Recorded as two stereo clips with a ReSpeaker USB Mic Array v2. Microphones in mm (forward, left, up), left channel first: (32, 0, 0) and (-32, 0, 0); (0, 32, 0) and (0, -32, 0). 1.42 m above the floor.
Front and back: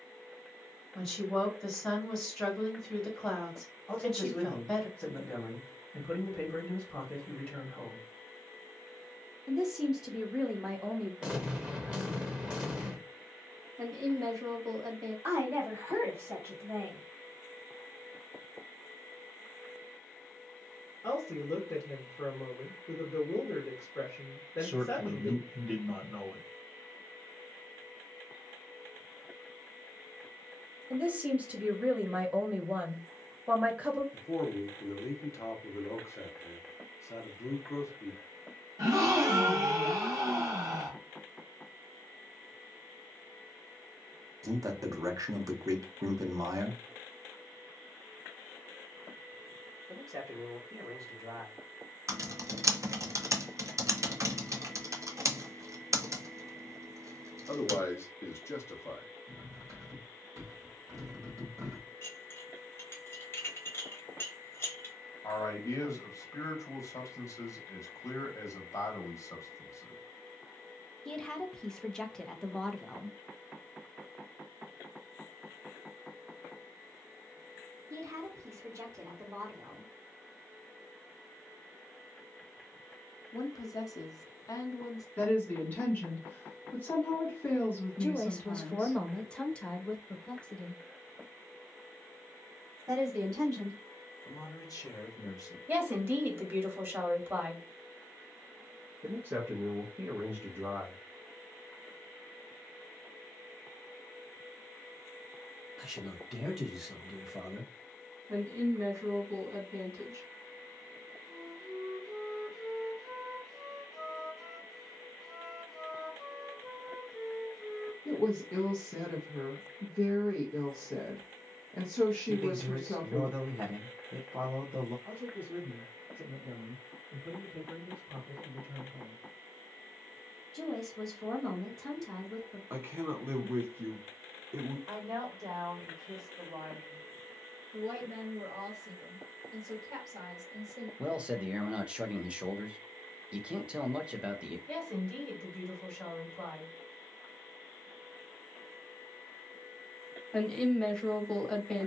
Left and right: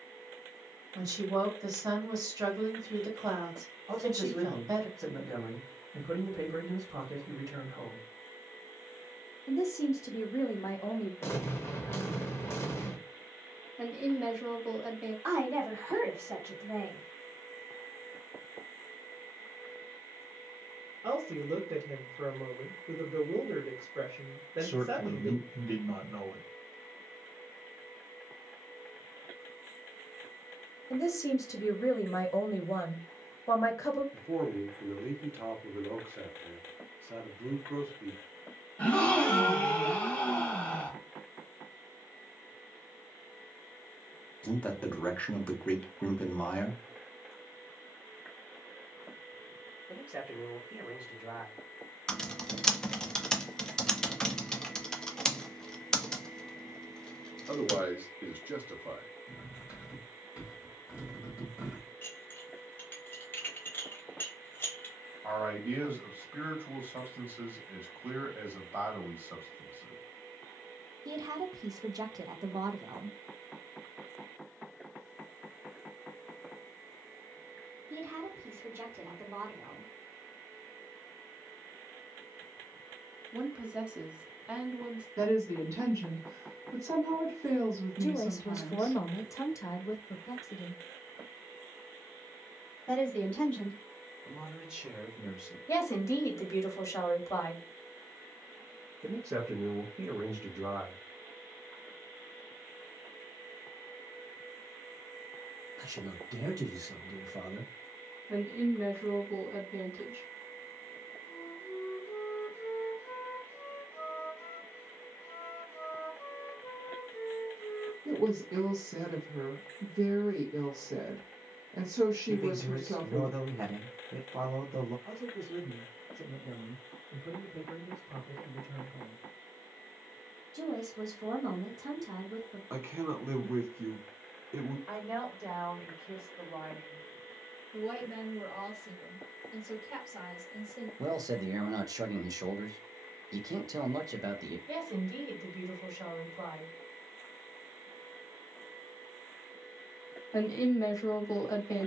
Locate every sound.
0.9 s a woman speaking: 85° right, 1.4 m
3.9 s a man speaking: 70° right, 1.6 m
9.5 s a woman speaking: 100° left, 0.5 m
11.2 s an explosion: 115° left, 0.8 m
13.8 s a woman speaking: 160° right, 1.3 m
15.2 s a woman speaking: 140° right, 1.4 m
21.0 s a woman speaking: 55° right, 1.0 m
24.6 s a man speaking: 110° right, 1.3 m
30.9 s a woman speaking: 115° left, 0.8 m
34.1 s a man speaking: 40° right, 0.9 m
38.8 s a gasp: 155° left, 1.0 m
44.4 s a man speaking: 160° left, 0.7 m
49.9 s a man speaking: 160° right, 1.4 m
52.1 s typing on a keyboard: 165° left, 0.5 m
57.5 s a man speaking: 35° right, 0.8 m
59.3 s cutlery clinking: 155° right, 1.6 m
62.0 s dishes clattering: 40° left, 0.8 m
65.2 s a man speaking: 35° right, 1.1 m
71.0 s a woman speaking: 80° right, 0.6 m
77.9 s a woman speaking: 145° right, 1.2 m
83.3 s a woman speaking: 20° right, 0.8 m
85.2 s a woman speaking: 65° right, 1.5 m
88.0 s a woman speaking: 70° left, 0.6 m
92.9 s a woman speaking: 160° left, 1.1 m
94.2 s a man speaking: 10° right, 1.0 m
95.7 s a woman speaking: 125° left, 1.0 m
99.0 s a man speaking: 130° right, 0.8 m
105.8 s a man speaking: 95° right, 1.0 m
108.3 s a woman speaking: 145° right, 1.6 m
111.2 s a flute: 95° left, 0.8 m
118.0 s a woman speaking: 75° right, 0.8 m
122.3 s a man speaking: 115° right, 0.5 m
125.0 s a man speaking: 120° right, 1.3 m
130.5 s a woman speaking: 85° right, 1.1 m
132.7 s a man speaking: 135° right, 0.5 m
134.9 s a woman speaking: 150° right, 1.4 m
137.7 s a woman speaking: 165° right, 1.2 m
141.0 s a man speaking: 110° right, 0.5 m
144.7 s a woman speaking: 70° right, 1.6 m
150.3 s a woman speaking: 75° left, 0.7 m